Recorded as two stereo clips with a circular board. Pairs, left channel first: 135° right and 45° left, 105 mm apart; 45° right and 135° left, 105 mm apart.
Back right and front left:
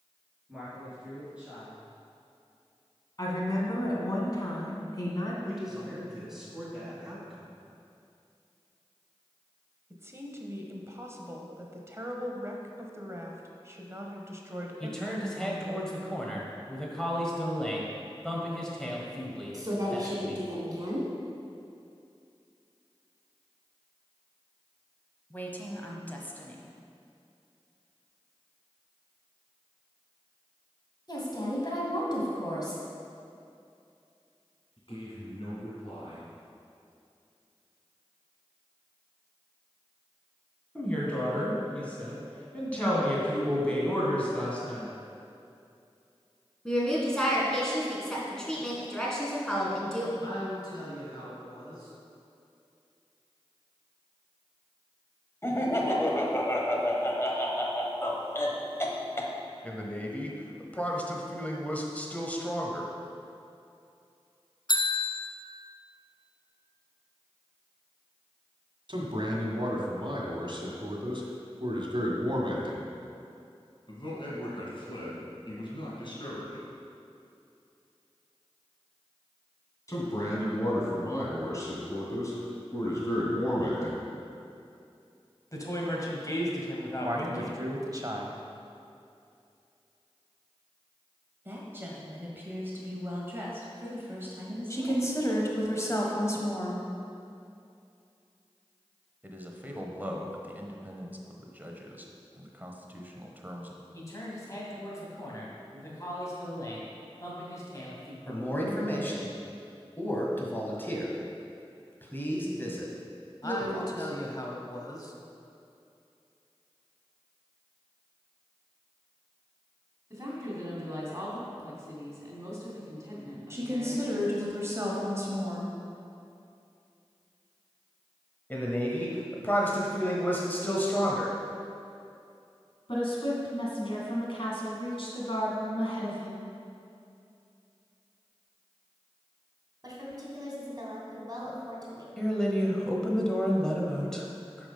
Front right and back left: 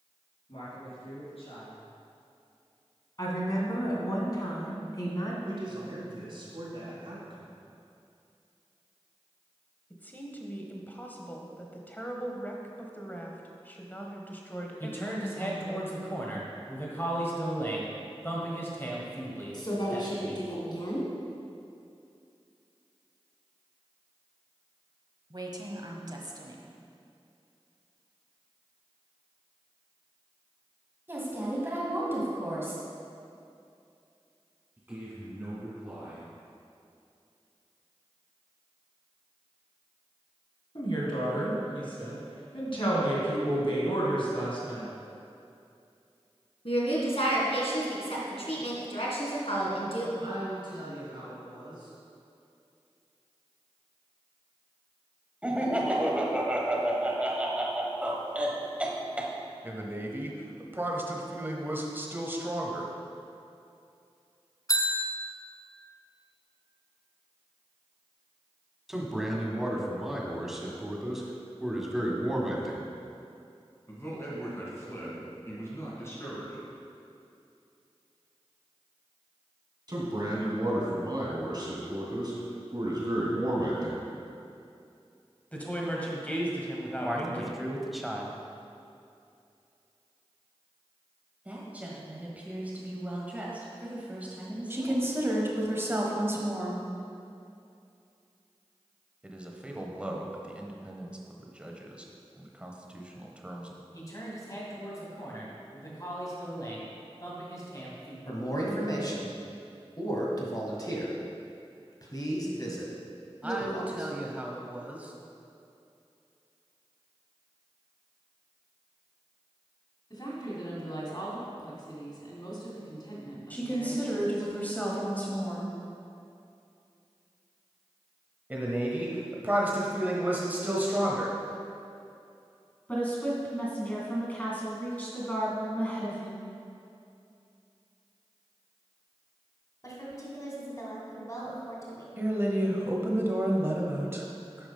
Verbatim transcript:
I remember at one time a We nightly desired this or that outcome. It seemed to me impossible that the terrible wreck of the raft should not have destroyed He turned his head towards the corner, where the collie still lay, bumping his tail feebly. So that I shouldn't do that again? Waiting on destiny. Yes, Daddy, but I won't, of course. He gave him no reply. Come here, daughter, he said, and tell me if you obeyed orders last night. We reviewed desired patients, we set for treatment, the directions were followed, and do. I will tell you how it was. In the Navy, the Protestant feeling was still stronger. Some brand and water for my horse, said Porthos, for it is very warm, I think. Though Edward had fled, he was not discouraged. Some brand and water for my horse, said Porthos, for it is very warm, I think. The toy merchant gazed at him without Martin withdrew with the child. That gentleman appears to be well dressed for the first time in his She life. Considered with herself once more. It is a fatal blow at the independence of the judges and the constitutional terms of. He turned his head towards the corner, where the collie still lay, thumping his tail feebly. For more information, or to volunteer, please visit. I will tell you how it was. The factor that underlies all the complexities and most of the contentment. She considered with herself once more. In the Navy, the Protestant feeling was still stronger. But a swift messenger from the castle reached the guardroom ahead of him. But for particulars, Isabella could well afford to wait. Here, Lydia, open the door and let him out.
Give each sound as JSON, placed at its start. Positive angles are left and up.
{"t": 0.5, "sound": "a man speaking", "azimuth_deg": -35, "distance_m": 3.5}
{"t": 3.2, "sound": "a woman speaking", "azimuth_deg": -90, "distance_m": 1.8}
{"t": 5.4, "sound": "a man speaking", "azimuth_deg": 130, "distance_m": 2.5}
{"t": 9.9, "sound": "a woman speaking", "azimuth_deg": 15, "distance_m": 1.0}
{"t": 14.8, "sound": "a man speaking", "azimuth_deg": -60, "distance_m": 1.5}
{"t": 19.5, "sound": "a woman speaking", "azimuth_deg": -5, "distance_m": 2.0}
{"t": 25.3, "sound": "a woman speaking", "azimuth_deg": 160, "distance_m": 1.3}
{"t": 31.1, "sound": "a woman speaking", "azimuth_deg": -165, "distance_m": 2.0}
{"t": 34.8, "sound": "a man speaking", "azimuth_deg": -155, "distance_m": 2.5}
{"t": 40.8, "sound": "a woman speaking", "azimuth_deg": -60, "distance_m": 2.5}
{"t": 46.6, "sound": "a woman speaking", "azimuth_deg": -50, "distance_m": 2.5}
{"t": 50.2, "sound": "a man speaking", "azimuth_deg": 175, "distance_m": 3.5}
{"t": 55.4, "sound": "laughter", "azimuth_deg": -160, "distance_m": 1.2}
{"t": 59.6, "sound": "a man speaking", "azimuth_deg": 170, "distance_m": 1.0}
{"t": 64.7, "sound": "a bell", "azimuth_deg": -95, "distance_m": 1.0}
{"t": 68.9, "sound": "a man speaking", "azimuth_deg": 50, "distance_m": 1.5}
{"t": 73.9, "sound": "a man speaking", "azimuth_deg": -105, "distance_m": 3.0}
{"t": 79.9, "sound": "a man speaking", "azimuth_deg": 175, "distance_m": 2.0}
{"t": 85.5, "sound": "a woman speaking", "azimuth_deg": -110, "distance_m": 1.5}
{"t": 87.0, "sound": "a man speaking", "azimuth_deg": 50, "distance_m": 1.1}
{"t": 91.5, "sound": "a woman speaking", "azimuth_deg": 80, "distance_m": 1.5}
{"t": 94.7, "sound": "a woman speaking", "azimuth_deg": -175, "distance_m": 1.3}
{"t": 99.2, "sound": "a man speaking", "azimuth_deg": 80, "distance_m": 0.9}
{"t": 103.9, "sound": "a man speaking", "azimuth_deg": -90, "distance_m": 2.0}
{"t": 108.3, "sound": "a man speaking", "azimuth_deg": -75, "distance_m": 1.6}
{"t": 113.4, "sound": "a man speaking", "azimuth_deg": -155, "distance_m": 1.2}
{"t": 120.1, "sound": "a woman speaking", "azimuth_deg": -10, "distance_m": 2.5}
{"t": 123.5, "sound": "a woman speaking", "azimuth_deg": 15, "distance_m": 1.7}
{"t": 128.5, "sound": "a man speaking", "azimuth_deg": 180, "distance_m": 0.9}
{"t": 132.9, "sound": "a woman speaking", "azimuth_deg": -120, "distance_m": 2.0}
{"t": 139.8, "sound": "a woman speaking", "azimuth_deg": 5, "distance_m": 2.0}
{"t": 142.2, "sound": "a woman speaking", "azimuth_deg": 150, "distance_m": 0.9}